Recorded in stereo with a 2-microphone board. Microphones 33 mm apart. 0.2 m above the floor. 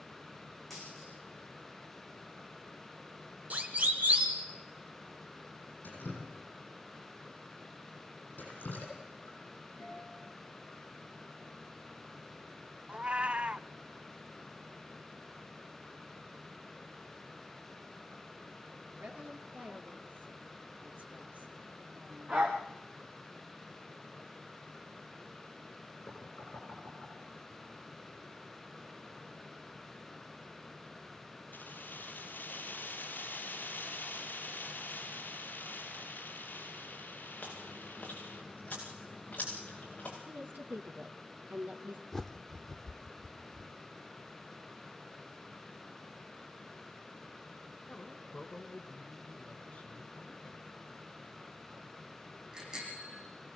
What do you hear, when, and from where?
0.7 s a dropped coin: 5° left (ahead or behind), 9 m
3.5 s a siren: 45° right (ahead or behind), 2.5 m
5.8 s dripping: 65° left (ahead or behind), 8 m
9.8 s a guitar: 65° left (ahead or behind), 9.5 m
12.9 s a cat meowing: 35° right (ahead or behind), 0.5 m
18.9 s a woman speaking: 40° right (ahead or behind), 4 m
22.3 s a dog barking: 30° right (ahead or behind), 5.5 m
26.1 s knocking: 70° left (ahead or behind), 7 m
31.5 s keys jangling: 65° left (ahead or behind), 3.5 m
37.4 s chewing: 45° left (ahead or behind), 6 m
40.3 s a woman speaking: 60° right (ahead or behind), 2.5 m
42.1 s a bird: 5° left (ahead or behind), 1.4 m
47.9 s a man speaking: 40° left (ahead or behind), 1.8 m
52.5 s a bicycle bell: 15° right (ahead or behind), 7.5 m